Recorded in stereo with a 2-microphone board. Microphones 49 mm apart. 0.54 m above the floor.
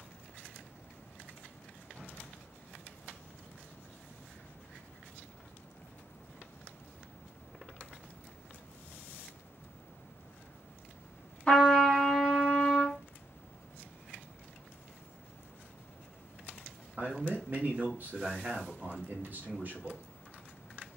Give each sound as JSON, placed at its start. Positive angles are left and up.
{"t": 11.5, "sound": "a trumpet", "side_deg": 25, "distance_m": 1.3}
{"t": 17.0, "sound": "a man speaking", "side_deg": -35, "distance_m": 0.8}